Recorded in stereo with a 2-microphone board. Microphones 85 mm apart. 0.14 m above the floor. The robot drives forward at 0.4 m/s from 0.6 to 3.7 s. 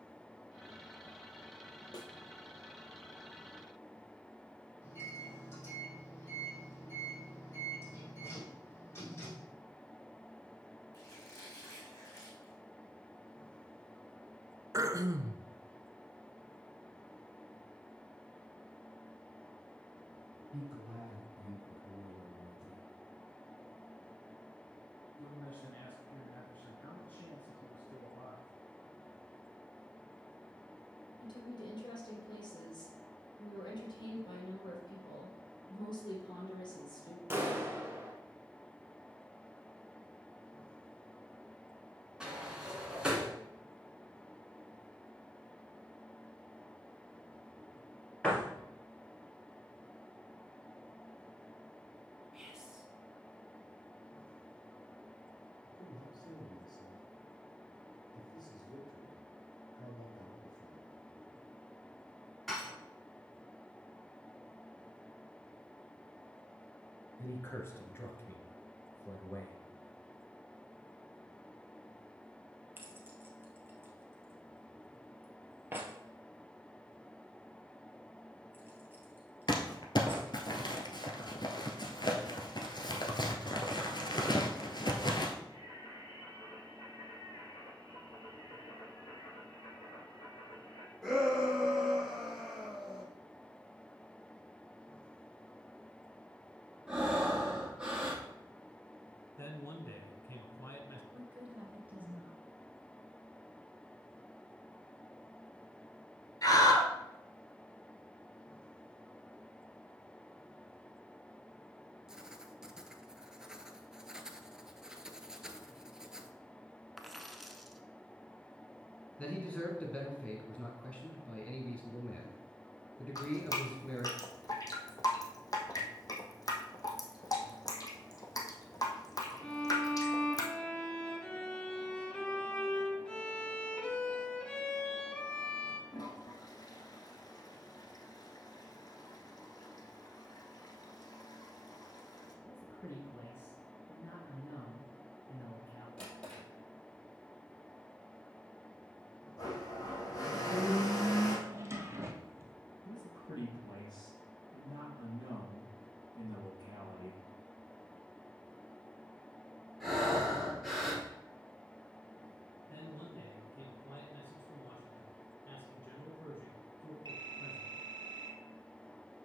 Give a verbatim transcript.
Be glad you perform your anointing. Listen, ask your neighbor, how much chance is he still alive? He took me to interesting places. We were entertained by a number of people, mostly ponderous and stupid. Then he cursed and dropped me, fled away. Then one day came a quiet message. What good habit does not? That he deserved a better fate was not questioned by any reasonable man. The degree of his merit pretty place, but not known in the locale. It's a pretty place, but not unknown in the locality. Then one day came a quiet message from Washington asking General Pershing to appoint president.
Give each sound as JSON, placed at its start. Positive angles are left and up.
{"t": 1.9, "sound": "a snare drum", "side_deg": 60, "distance_m": 1.0}
{"t": 4.8, "sound": "a microwave", "side_deg": 30, "distance_m": 4.5}
{"t": 10.9, "sound": "a squeak", "side_deg": 40, "distance_m": 4.5}
{"t": 14.7, "sound": "throat clearing", "side_deg": -45, "distance_m": 0.5}
{"t": 20.5, "sound": "a man speaking", "side_deg": -5, "distance_m": 3.0}
{"t": 25.2, "sound": "a man speaking", "side_deg": 20, "distance_m": 1.6}
{"t": 31.2, "sound": "a woman speaking", "side_deg": 70, "distance_m": 3.5}
{"t": 37.3, "sound": "a clap", "side_deg": -30, "distance_m": 1.4}
{"t": 42.2, "sound": "a sliding door", "side_deg": -10, "distance_m": 2.0}
{"t": 48.2, "sound": "a door slam", "side_deg": 15, "distance_m": 2.0}
{"t": 52.3, "sound": "whispering", "side_deg": -5, "distance_m": 1.7}
{"t": 55.6, "sound": "a man speaking", "side_deg": 60, "distance_m": 3.0}
{"t": 62.5, "sound": "dishes clattering", "side_deg": 0, "distance_m": 2.0}
{"t": 67.2, "sound": "a man speaking", "side_deg": 30, "distance_m": 1.7}
{"t": 72.8, "sound": "keys jangling", "side_deg": -25, "distance_m": 1.8}
{"t": 79.5, "sound": "crumpling", "side_deg": 65, "distance_m": 1.2}
{"t": 85.5, "sound": "singing", "side_deg": 80, "distance_m": 4.0}
{"t": 91.0, "sound": "a shout", "side_deg": 5, "distance_m": 2.5}
{"t": 96.9, "sound": "breathing", "side_deg": -10, "distance_m": 1.8}
{"t": 99.4, "sound": "a man speaking", "side_deg": 30, "distance_m": 1.2}
{"t": 101.1, "sound": "a woman speaking", "side_deg": -20, "distance_m": 2.0}
{"t": 106.4, "sound": "a scream", "side_deg": 50, "distance_m": 1.9}
{"t": 112.1, "sound": "writing", "side_deg": -10, "distance_m": 0.8}
{"t": 117.0, "sound": "a dropped coin", "side_deg": 0, "distance_m": 0.7}
{"t": 119.2, "sound": "a man speaking", "side_deg": 15, "distance_m": 1.2}
{"t": 123.2, "sound": "dripping", "side_deg": 50, "distance_m": 1.4}
{"t": 129.4, "sound": "a violin", "side_deg": 10, "distance_m": 1.2}
{"t": 135.9, "sound": "a toilet flushing", "side_deg": 55, "distance_m": 1.2}
{"t": 142.4, "sound": "a man speaking", "side_deg": 30, "distance_m": 1.5}
{"t": 146.0, "sound": "a drawer", "side_deg": 15, "distance_m": 3.0}
{"t": 149.4, "sound": "a blender", "side_deg": 45, "distance_m": 2.5}
{"t": 151.5, "sound": "a drawer", "side_deg": -35, "distance_m": 1.1}
{"t": 152.8, "sound": "a man speaking", "side_deg": 65, "distance_m": 3.5}
{"t": 159.8, "sound": "breathing", "side_deg": 0, "distance_m": 3.0}
{"t": 162.7, "sound": "a man speaking", "side_deg": 25, "distance_m": 1.7}
{"t": 167.1, "sound": "a phone ringing", "side_deg": -65, "distance_m": 1.7}